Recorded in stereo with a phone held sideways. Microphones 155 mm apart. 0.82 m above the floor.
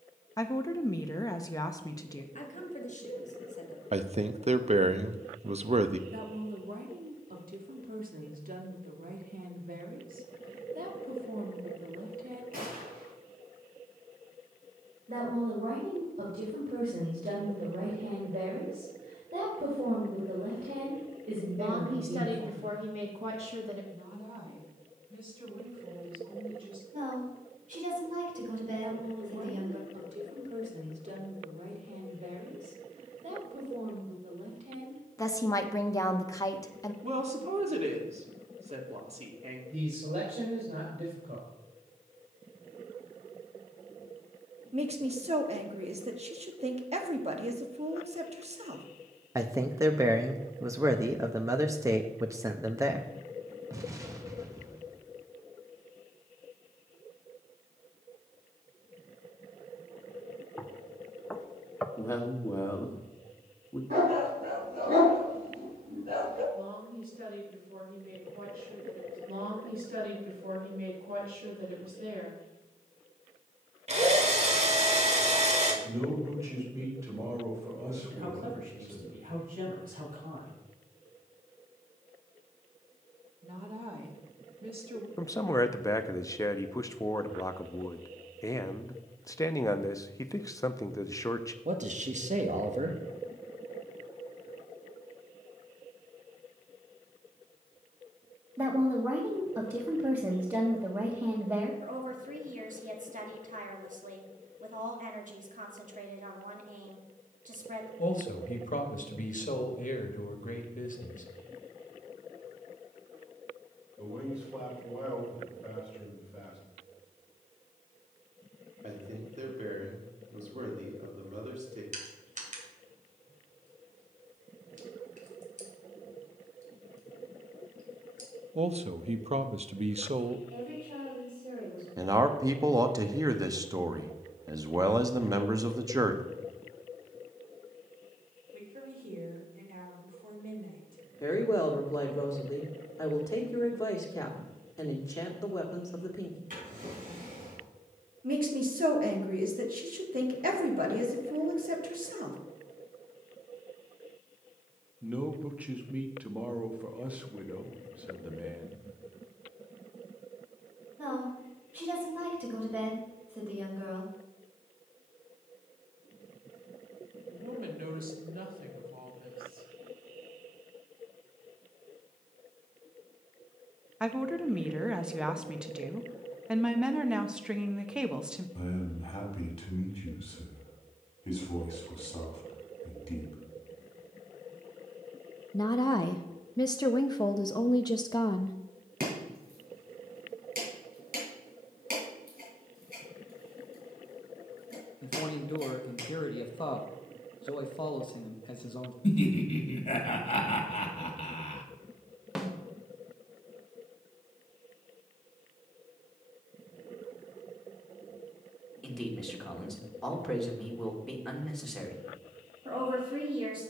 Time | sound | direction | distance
0.4 | a woman speaking | 20° left (ahead or behind) | 0.7 m
2.4 | a woman speaking | 50° left (ahead or behind) | 1.5 m
3.9 | a man speaking | 45° right (ahead or behind) | 0.6 m
6.1 | a woman speaking | 65° right (ahead or behind) | 1.8 m
12.5 | a gunshot | 70° right (ahead or behind) | 4.5 m
15.1 | a woman speaking | 70° right (ahead or behind) | 3 m
21.6 | a woman speaking | 45° right (ahead or behind) | 1.8 m
23.9 | a woman speaking | 35° right (ahead or behind) | 5 m
26.9 | a woman speaking | 60° right (ahead or behind) | 3.5 m
28.8 | a woman speaking | 50° right (ahead or behind) | 2.5 m
35.2 | a woman speaking | 20° left (ahead or behind) | 0.9 m
37.0 | a woman speaking | 45° right (ahead or behind) | 1.7 m
39.7 | a man speaking | 65° right (ahead or behind) | 3 m
44.7 | a woman speaking | 45° right (ahead or behind) | 1.3 m
49.4 | a man speaking | 20° right (ahead or behind) | 0.6 m
53.7 | an explosion | 20° right (ahead or behind) | 1.1 m
60.6 | knocking | 5° left (ahead or behind) | 0.7 m
62.0 | a woman speaking | 20° left (ahead or behind) | 1.5 m
63.9 | a dog barking | 80° right | 3.5 m
66.5 | a woman speaking | 85° right | 5 m
69.3 | a woman speaking | 80° right | 4.5 m
73.9 | a drill | 45° right (ahead or behind) | 1.8 m
75.8 | a man speaking | 20° right (ahead or behind) | 4.5 m
78.1 | a man speaking | 65° right (ahead or behind) | 4 m
83.4 | a woman speaking | 40° right (ahead or behind) | 1.7 m
85.2 | a man speaking | 20° left (ahead or behind) | 0.6 m
91.7 | a man speaking | 55° right (ahead or behind) | 0.9 m
98.6 | a woman speaking | 20° right (ahead or behind) | 1.3 m
101.8 | a woman speaking | 60° right (ahead or behind) | 1.7 m
108.0 | a man speaking | 55° left (ahead or behind) | 1.3 m
114.0 | a man speaking | 10° right (ahead or behind) | 3.5 m
118.8 | a man speaking | 50° right (ahead or behind) | 2 m
121.9 | crushing | 55° right (ahead or behind) | 2.5 m
128.6 | a man speaking | 45° right (ahead or behind) | 0.6 m
130.5 | a woman speaking | 65° right (ahead or behind) | 2.5 m
132.0 | a man speaking | 25° right (ahead or behind) | 0.8 m
138.5 | a woman speaking | 70° right (ahead or behind) | 3 m
141.2 | a woman speaking | 20° left (ahead or behind) | 1.8 m
146.5 | a drawer | 65° right (ahead or behind) | 5 m
148.2 | a woman speaking | 65° right (ahead or behind) | 2 m
155.0 | a man speaking | 10° right (ahead or behind) | 1.0 m
161.0 | a woman speaking | 10° right (ahead or behind) | 4 m
167.3 | a woman speaking | 70° right (ahead or behind) | 1.7 m
174.0 | a woman speaking | 5° right (ahead or behind) | 0.8 m
178.6 | a man speaking | 30° left (ahead or behind) | 2 m
185.5 | a woman speaking | 25° left (ahead or behind) | 0.6 m
189.0 | chopping | 70° right (ahead or behind) | 3 m
195.0 | a man speaking | 30° left (ahead or behind) | 0.9 m
199.0 | laughter | 35° left (ahead or behind) | 1.8 m
202.3 | a snare drum | centre (ahead or behind) | 1.5 m
208.8 | a man speaking | 5° left (ahead or behind) | 2.0 m
212.7 | a woman speaking | 35° right (ahead or behind) | 2.5 m